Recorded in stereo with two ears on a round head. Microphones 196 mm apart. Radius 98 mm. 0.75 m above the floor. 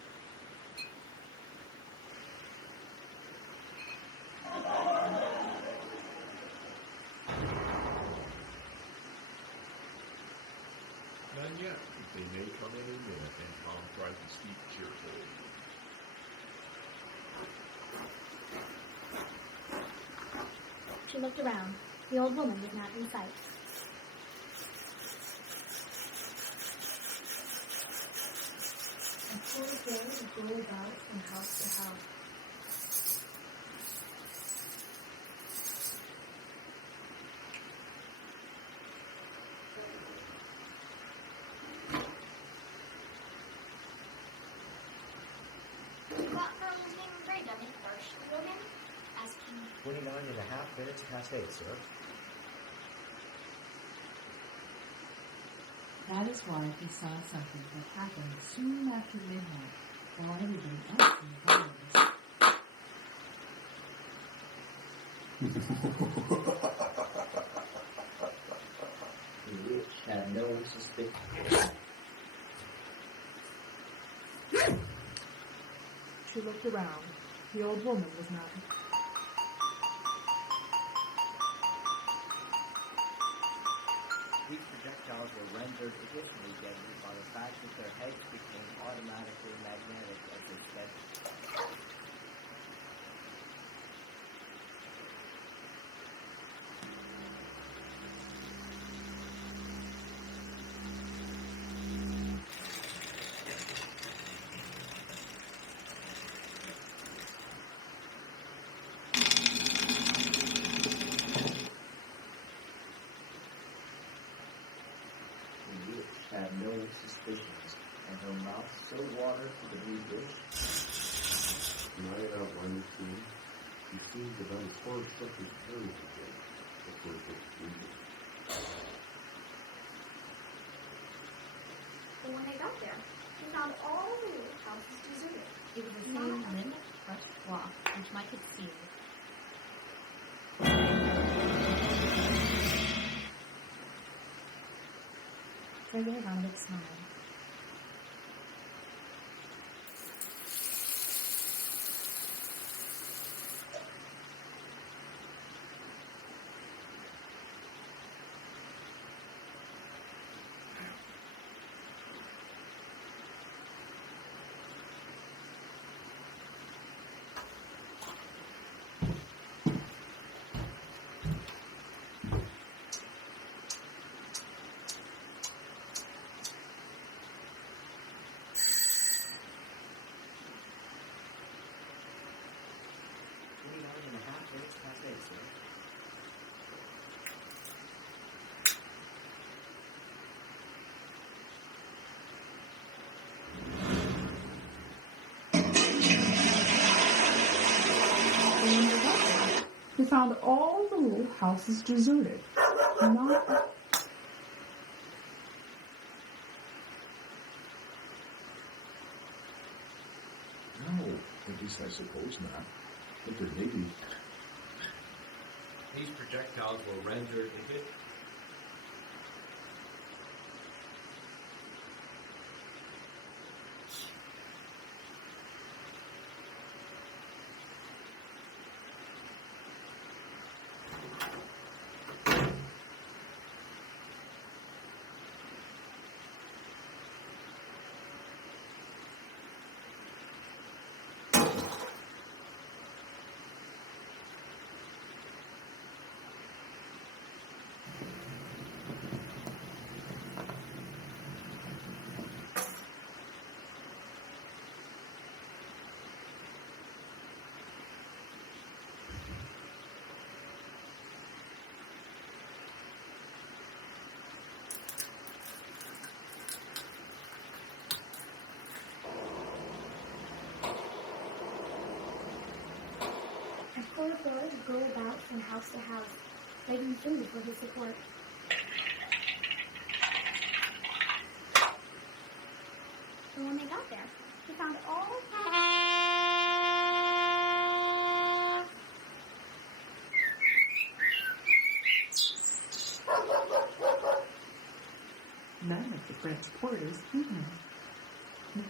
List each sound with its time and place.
0.8 s a clink: 20° right (ahead or behind), 2 m
4.4 s laughter: 30° left (ahead or behind), 1.0 m
7.3 s an explosion: 50° right (ahead or behind), 1.5 m
11.3 s a man speaking: 50° right (ahead or behind), 0.8 m
17.1 s footsteps: 55° right (ahead or behind), 1.8 m; by 21.0 s 35° left (ahead or behind), 0.8 m
21.1 s a woman speaking: 10° left (ahead or behind), 0.7 m
23.4 s sawing: 30° right (ahead or behind), 2 m
29.3 s a woman speaking: 40° right (ahead or behind), 2.5 m
31.3 s cutlery clinking: 45° right (ahead or behind), 1.8 m
37.5 s a finger snap: 20° right (ahead or behind), 1.3 m
39.8 s a drawer: 40° right (ahead or behind), 3 m
46.2 s a woman speaking: 25° right (ahead or behind), 3 m
49.8 s a man speaking: 15° left (ahead or behind), 0.8 m
56.1 s a woman speaking: 25° right (ahead or behind), 0.9 m
61.0 s a clap: 25° left (ahead or behind), 0.5 m
65.4 s laughter: 20° right (ahead or behind), 1.5 m
69.5 s a man speaking: 40° right (ahead or behind), 1.4 m
71.1 s a zipper: 45° left (ahead or behind), 0.6 m
76.3 s a woman speaking: 15° right (ahead or behind), 0.7 m
78.7 s a ringtone: 10° right (ahead or behind), 1.8 m
84.5 s a man speaking: 10° left (ahead or behind), 0.8 m
91.1 s a splash: 50° left (ahead or behind), 1.0 m
96.8 s a microwave: 50° right (ahead or behind), 0.5 m
102.5 s tearing paper: 60° left (ahead or behind), 1.1 m
109.1 s frying: 55° left (ahead or behind), 0.9 m
115.7 s a man speaking: 15° right (ahead or behind), 1.6 m
120.5 s crumpling: 35° right (ahead or behind), 3 m
122.0 s a man speaking: 10° right (ahead or behind), 1.7 m
128.5 s a gunshot: 25° left (ahead or behind), 0.8 m
132.2 s a woman speaking: 50° right (ahead or behind), 2.5 m
135.8 s a woman speaking: 5° left (ahead or behind), 0.8 m
137.9 s a clap: 5° right (ahead or behind), 0.5 m
140.6 s a chime: 35° left (ahead or behind), 1.2 m
145.9 s a woman speaking: 10° right (ahead or behind), 0.7 m
149.9 s a running tap: 40° left (ahead or behind), 0.5 m
153.7 s a cowbell: 35° right (ahead or behind), 1.1 m
160.7 s whispering: 35° right (ahead or behind), 0.8 m
167.4 s footsteps: 40° left (ahead or behind), 1.7 m; by 172.5 s 65° right (ahead or behind), 2.5 m
172.9 s ticking: 15° right (ahead or behind), 1.8 m
178.5 s a doorbell: 15° right (ahead or behind), 2.5 m
183.6 s a man speaking: 30° left (ahead or behind), 1.5 m
187.3 s a camera shutter: 10° right (ahead or behind), 1.4 m
193.5 s a whoosh: 65° right (ahead or behind), 1.0 m
195.5 s a toilet flushing: 35° right (ahead or behind), 0.6 m
198.6 s a woman speaking: 15° right (ahead or behind), 0.6 m
202.6 s a dog barking: 35° right (ahead or behind), 3 m
203.9 s breaking glass: 50° right (ahead or behind), 1.3 m
210.7 s a man speaking: 25° left (ahead or behind), 0.8 m
214.0 s a squeak: 25° left (ahead or behind), 1.4 m
215.9 s a man speaking: 75° right (ahead or behind), 2.5 m
223.9 s whispering: 55° right (ahead or behind), 1.5 m
230.9 s a door slam: 50° right (ahead or behind), 2 m
241.3 s breaking glass: 80° right, 2 m
247.9 s boiling: 20° right (ahead or behind), 0.7 m
252.6 s keys jangling: 50° right (ahead or behind), 0.6 m
259.1 s a thud: 30° right (ahead or behind), 2.5 m
264.7 s crushing: centre (ahead or behind), 1.6 m
269.0 s a gunshot: 25° left (ahead or behind), 1.6 m
273.7 s a woman speaking: 30° right (ahead or behind), 2.5 m
278.5 s typing on a keyboard: 55° right (ahead or behind), 1.2 m
283.4 s a woman speaking: 10° left (ahead or behind), 0.9 m
285.3 s a trumpet: 25° left (ahead or behind), 0.7 m
290.1 s a bird: 5° right (ahead or behind), 1.3 m
293.1 s a dog barking: 20° left (ahead or behind), 1.0 m
295.6 s a woman speaking: 15° right (ahead or behind), 1.1 m